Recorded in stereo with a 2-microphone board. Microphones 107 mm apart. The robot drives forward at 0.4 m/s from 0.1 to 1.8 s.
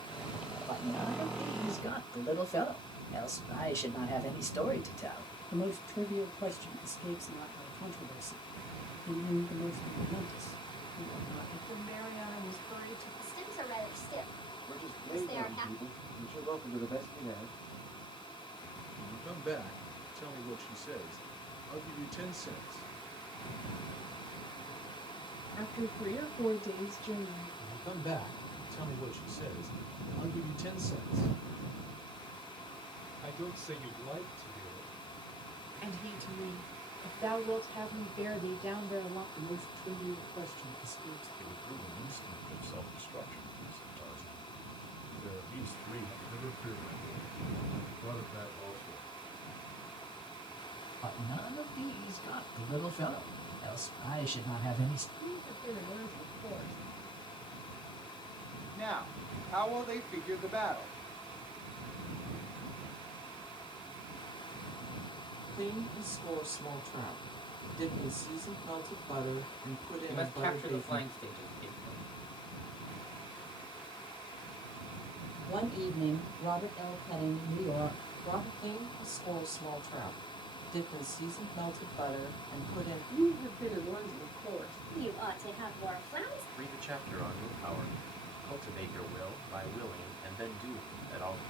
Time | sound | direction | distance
0.7 | a man speaking | 25° left (ahead or behind) | 1.2 m
5.5 | a man speaking | 30° left (ahead or behind) | 1.2 m
11.7 | a woman speaking | 15° left (ahead or behind) | 2 m
13.2 | a woman speaking | 35° left (ahead or behind) | 2 m
14.7 | a man speaking | 35° left (ahead or behind) | 1.3 m
19.0 | a man speaking | centre (ahead or behind) | 1.0 m
25.6 | a woman speaking | 30° left (ahead or behind) | 1.1 m
27.6 | a man speaking | 30° left (ahead or behind) | 2 m
33.2 | a man speaking | 15° right (ahead or behind) | 1.6 m
35.8 | a woman speaking | 15° right (ahead or behind) | 1.1 m
39.4 | a man speaking | 25° left (ahead or behind) | 2 m
41.4 | a man speaking | 20° left (ahead or behind) | 1.0 m
46.2 | a man speaking | 30° left (ahead or behind) | 2.5 m
51.0 | a man speaking | 30° left (ahead or behind) | 2.5 m
55.1 | a woman speaking | 20° left (ahead or behind) | 0.9 m
58.8 | a woman speaking | 10° left (ahead or behind) | 1.2 m
65.5 | a woman speaking | 20° left (ahead or behind) | 2 m
70.1 | a man speaking | 25° left (ahead or behind) | 1.5 m
75.5 | a woman speaking | 45° left (ahead or behind) | 1.4 m
78.6 | a woman speaking | 40° left (ahead or behind) | 1.6 m
83.1 | a woman speaking | 25° left (ahead or behind) | 1.7 m
84.9 | a woman speaking | 25° left (ahead or behind) | 2 m
86.5 | a man speaking | 10° right (ahead or behind) | 1.5 m